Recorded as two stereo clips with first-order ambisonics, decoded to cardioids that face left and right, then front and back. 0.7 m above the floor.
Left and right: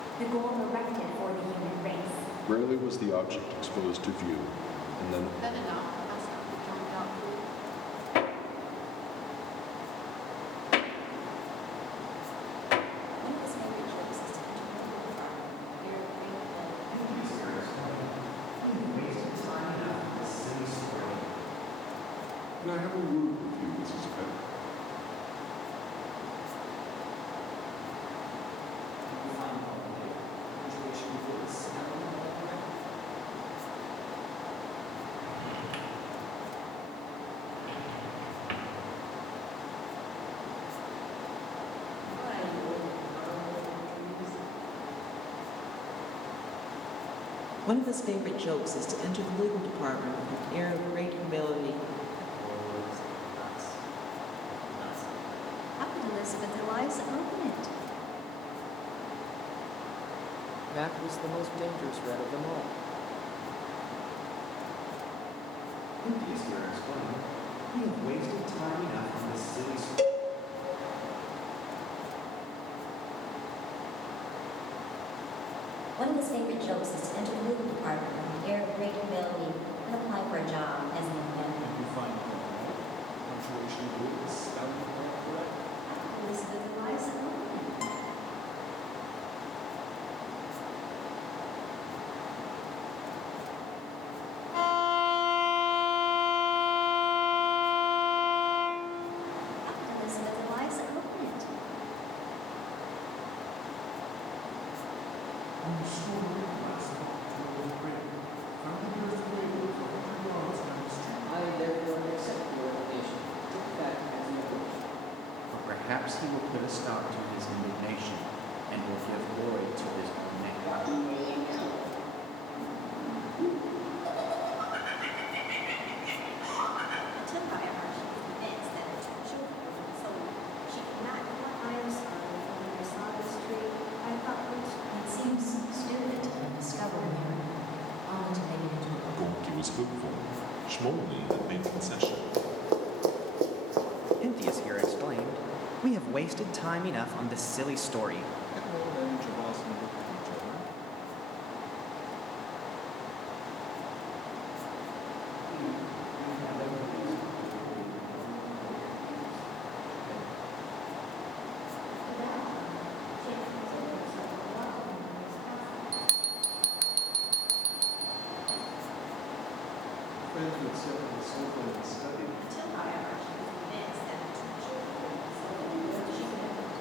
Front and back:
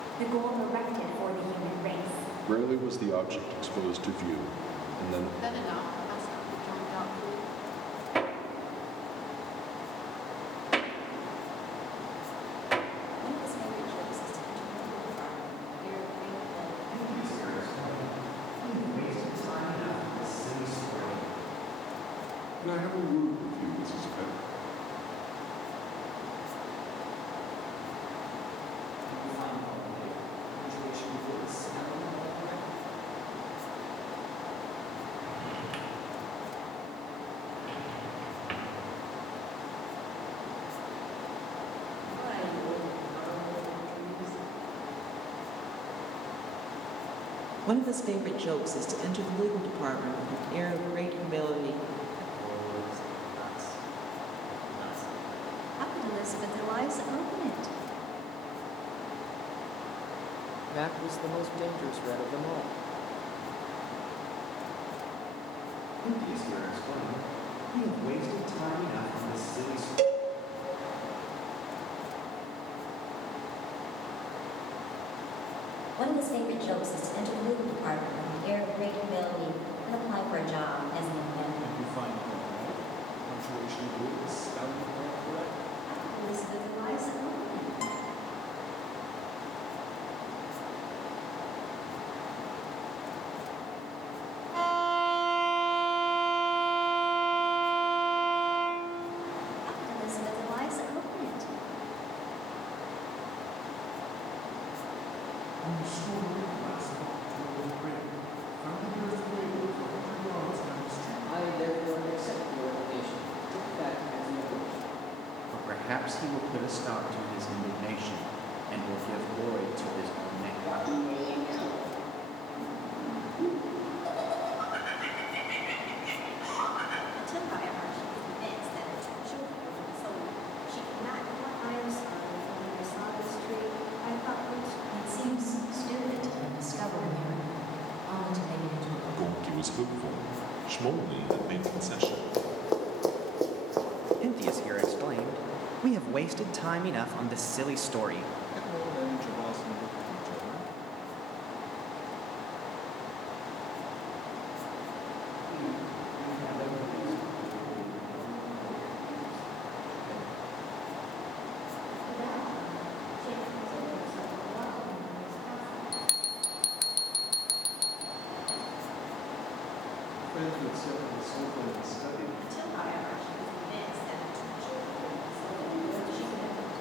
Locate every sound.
0.2 s a woman speaking: 175° right, 2.0 m
2.5 s a man speaking: 140° left, 0.8 m
5.4 s a woman speaking: 35° right, 1.3 m
8.2 s hammering: 100° left, 0.7 m
13.2 s a woman speaking: 65° right, 1.8 m
16.9 s a man speaking: 70° right, 5 m
22.6 s a man speaking: straight ahead, 1.6 m
29.1 s a man speaking: 5° left, 5 m
35.2 s a drawer: 110° right, 1.7 m
42.0 s a woman speaking: 155° right, 2.5 m
47.7 s a woman speaking: 170° right, 0.9 m
52.3 s a man speaking: 150° right, 1.8 m
55.8 s a woman speaking: 145° left, 1.1 m
60.7 s a man speaking: 15° left, 0.5 m
66.0 s a man speaking: 15° left, 1.6 m
70.0 s a cowbell: 160° right, 1.4 m
76.0 s a woman speaking: 20° right, 3 m
81.6 s a man speaking: 110° right, 1.1 m
85.9 s a woman speaking: 40° right, 4 m
87.8 s a guitar: 20° left, 1.7 m
94.5 s a violin: 100° left, 0.9 m
99.7 s a woman speaking: 75° right, 1.6 m
105.6 s a man speaking: 80° right, 4 m
111.3 s a man speaking: 65° right, 1.3 m
115.5 s a man speaking: 115° right, 0.9 m
120.6 s laughter: 60° right, 4 m
127.2 s a woman speaking: 80° right, 1.9 m
131.6 s a woman speaking: 20° left, 2.5 m
134.9 s a woman speaking: 120° right, 4.5 m
139.2 s a man speaking: 135° right, 1.1 m
141.3 s running footsteps: 35° right, 1.9 m; by 145.2 s 135° right, 2 m
144.2 s a man speaking: 165° right, 0.5 m
148.6 s a man speaking: 55° left, 0.7 m
155.3 s a man speaking: 15° right, 5 m
161.9 s a woman speaking: 115° right, 3 m
165.9 s a bell: 70° right, 0.8 m
170.2 s a man speaking: 5° left, 1.4 m
172.4 s a woman speaking: 35° right, 4.5 m
175.5 s a woman speaking: 105° right, 2.5 m